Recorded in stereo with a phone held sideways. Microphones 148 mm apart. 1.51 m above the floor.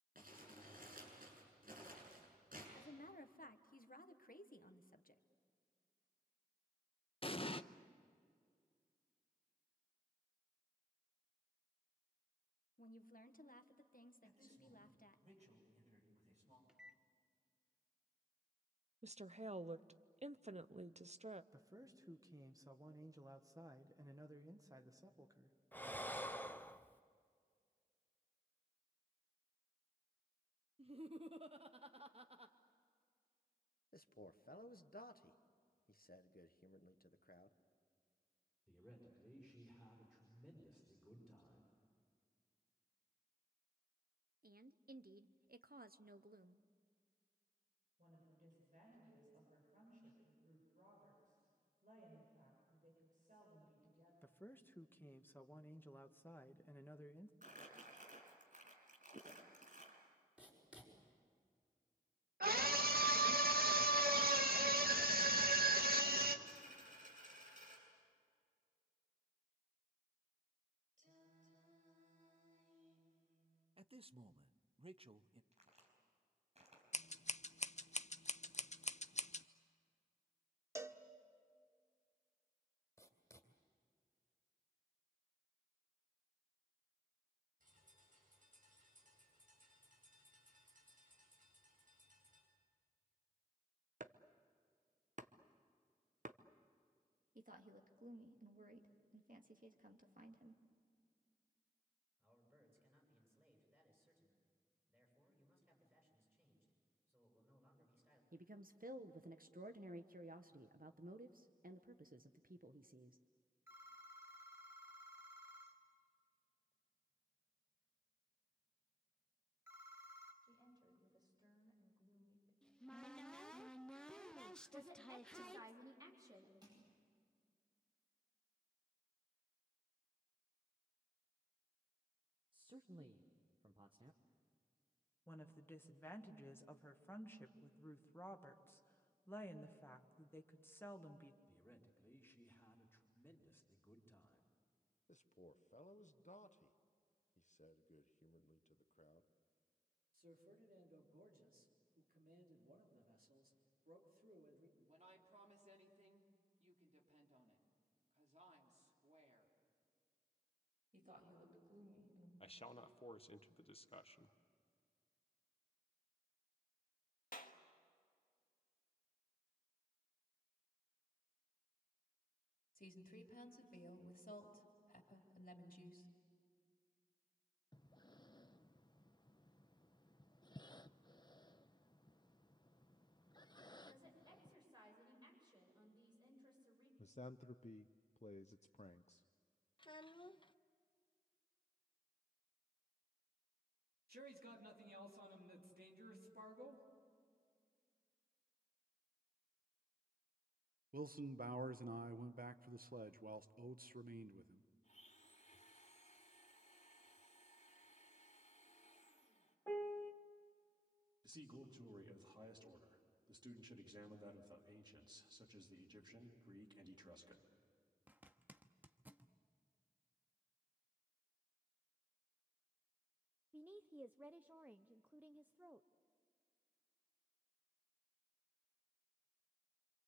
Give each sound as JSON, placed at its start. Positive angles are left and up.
{"t": 0.1, "sound": "crumpling", "side_deg": -70, "distance_m": 8.0}
{"t": 2.8, "sound": "a woman speaking", "side_deg": 70, "distance_m": 1.3}
{"t": 7.2, "sound": "an explosion", "side_deg": 35, "distance_m": 0.7}
{"t": 12.8, "sound": "a woman speaking", "side_deg": 65, "distance_m": 1.4}
{"t": 14.2, "sound": "a man speaking", "side_deg": -50, "distance_m": 9.5}
{"t": 16.7, "sound": "a microwave", "side_deg": -5, "distance_m": 1.0}
{"t": 19.0, "sound": "a woman speaking", "side_deg": -50, "distance_m": 0.7}
{"t": 21.5, "sound": "a man speaking", "side_deg": -25, "distance_m": 1.5}
{"t": 25.7, "sound": "breathing", "side_deg": 10, "distance_m": 0.7}
{"t": 30.8, "sound": "laughter", "side_deg": -40, "distance_m": 0.8}
{"t": 33.9, "sound": "a man speaking", "side_deg": 75, "distance_m": 1.2}
{"t": 38.7, "sound": "a man speaking", "side_deg": -5, "distance_m": 5.5}
{"t": 44.4, "sound": "a woman speaking", "side_deg": -80, "distance_m": 0.8}
{"t": 48.0, "sound": "a woman speaking", "side_deg": -60, "distance_m": 7.0}
{"t": 54.2, "sound": "a man speaking", "side_deg": 15, "distance_m": 1.1}
{"t": 57.4, "sound": "crumpling", "side_deg": -60, "distance_m": 4.0}
{"t": 60.4, "sound": "writing", "side_deg": -10, "distance_m": 5.5}
{"t": 62.4, "sound": "a scream", "side_deg": -85, "distance_m": 2.0}
{"t": 66.5, "sound": "a dropped coin", "side_deg": -55, "distance_m": 7.5}
{"t": 71.0, "sound": "singing", "side_deg": -60, "distance_m": 5.5}
{"t": 73.8, "sound": "a man speaking", "side_deg": -40, "distance_m": 0.7}
{"t": 75.5, "sound": "a crack", "side_deg": -45, "distance_m": 5.0}
{"t": 76.9, "sound": "scissors", "side_deg": 50, "distance_m": 0.6}
{"t": 80.8, "sound": "a cowbell", "side_deg": -20, "distance_m": 1.1}
{"t": 83.0, "sound": "writing", "side_deg": 20, "distance_m": 2.5}
{"t": 87.6, "sound": "a bird", "side_deg": -60, "distance_m": 8.0}
{"t": 94.0, "sound": "chopping", "side_deg": -60, "distance_m": 1.0}
{"t": 97.3, "sound": "a woman speaking", "side_deg": -60, "distance_m": 2.0}
{"t": 102.2, "sound": "a man speaking", "side_deg": -15, "distance_m": 9.0}
{"t": 108.3, "sound": "a woman speaking", "side_deg": -70, "distance_m": 0.8}
{"t": 113.7, "sound": "a phone ringing", "side_deg": -20, "distance_m": 3.5}
{"t": 120.4, "sound": "a woman speaking", "side_deg": -30, "distance_m": 6.0}
{"t": 122.6, "sound": "a cupboard door", "side_deg": 5, "distance_m": 0.6}
{"t": 124.7, "sound": "a woman speaking", "side_deg": -25, "distance_m": 3.5}
{"t": 126.6, "sound": "crushing", "side_deg": -30, "distance_m": 10.0}
{"t": 132.5, "sound": "a man speaking", "side_deg": -30, "distance_m": 1.3}
{"t": 135.3, "sound": "a woman speaking", "side_deg": 15, "distance_m": 1.7}
{"t": 141.5, "sound": "a man speaking", "side_deg": 15, "distance_m": 2.5}
{"t": 145.1, "sound": "a man speaking", "side_deg": 55, "distance_m": 1.2}
{"t": 150.1, "sound": "a man speaking", "side_deg": -75, "distance_m": 3.5}
{"t": 154.8, "sound": "a woman speaking", "side_deg": -50, "distance_m": 3.5}
{"t": 160.9, "sound": "a woman speaking", "side_deg": -55, "distance_m": 7.0}
{"t": 162.4, "sound": "a man speaking", "side_deg": 40, "distance_m": 1.2}
{"t": 167.3, "sound": "a clap", "side_deg": 65, "distance_m": 1.6}
{"t": 172.8, "sound": "a woman speaking", "side_deg": 70, "distance_m": 2.5}
{"t": 177.7, "sound": "breathing", "side_deg": 30, "distance_m": 0.6}
{"t": 183.9, "sound": "a woman speaking", "side_deg": -30, "distance_m": 7.5}
{"t": 187.0, "sound": "a man speaking", "side_deg": 45, "distance_m": 0.5}
{"t": 189.8, "sound": "a child speaking", "side_deg": 30, "distance_m": 0.7}
{"t": 194.1, "sound": "a man speaking", "side_deg": -85, "distance_m": 3.5}
{"t": 200.9, "sound": "a man speaking", "side_deg": -70, "distance_m": 0.8}
{"t": 204.8, "sound": "a blender", "side_deg": 50, "distance_m": 2.5}
{"t": 209.7, "sound": "a piano", "side_deg": 15, "distance_m": 1.6}
{"t": 211.2, "sound": "a man speaking", "side_deg": -30, "distance_m": 3.0}
{"t": 218.1, "sound": "a zipper", "side_deg": -10, "distance_m": 0.9}
{"t": 223.5, "sound": "a woman speaking", "side_deg": -10, "distance_m": 0.5}